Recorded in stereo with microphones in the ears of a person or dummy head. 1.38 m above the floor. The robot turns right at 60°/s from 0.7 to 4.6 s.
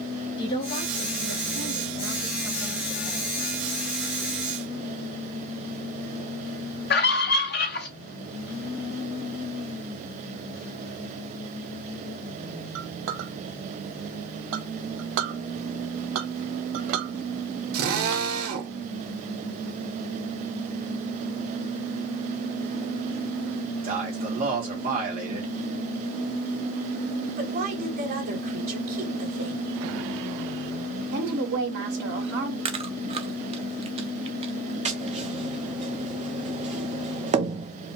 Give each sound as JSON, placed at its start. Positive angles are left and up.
{"t": 0.4, "sound": "a woman speaking", "azimuth_deg": 25, "distance_m": 1.9}
{"t": 6.9, "sound": "a scream", "side_deg": 50, "distance_m": 0.9}
{"t": 12.8, "sound": "a clink", "side_deg": -70, "distance_m": 0.9}
{"t": 17.7, "sound": "a drill", "side_deg": -70, "distance_m": 1.4}
{"t": 23.8, "sound": "a man speaking", "side_deg": -40, "distance_m": 1.1}
{"t": 27.4, "sound": "a woman speaking", "side_deg": -45, "distance_m": 2.5}
{"t": 31.1, "sound": "a woman speaking", "side_deg": -60, "distance_m": 2.5}
{"t": 32.6, "sound": "chewing", "side_deg": -30, "distance_m": 0.6}
{"t": 34.9, "sound": "tapping", "side_deg": -35, "distance_m": 1.0}